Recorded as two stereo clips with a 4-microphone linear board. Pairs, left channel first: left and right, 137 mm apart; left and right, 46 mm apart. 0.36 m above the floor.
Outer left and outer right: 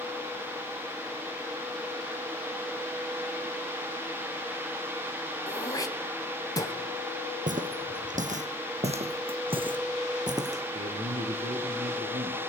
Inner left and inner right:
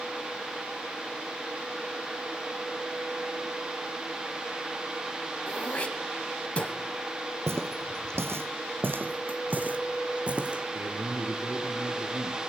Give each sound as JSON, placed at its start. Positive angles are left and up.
{"t": 5.5, "sound": "throat clearing", "side_deg": 25, "distance_m": 2.0}
{"t": 7.5, "sound": "footsteps", "side_deg": -75, "distance_m": 1.1}
{"t": 10.7, "sound": "a man speaking", "side_deg": -45, "distance_m": 5.5}